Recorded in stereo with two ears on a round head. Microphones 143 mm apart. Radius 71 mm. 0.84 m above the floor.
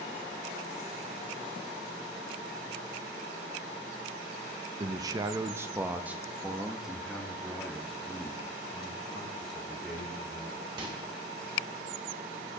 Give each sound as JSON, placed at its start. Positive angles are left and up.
{"t": 4.8, "sound": "a man speaking", "side_deg": -25, "distance_m": 0.6}
{"t": 10.8, "sound": "a microwave", "side_deg": -30, "distance_m": 2.5}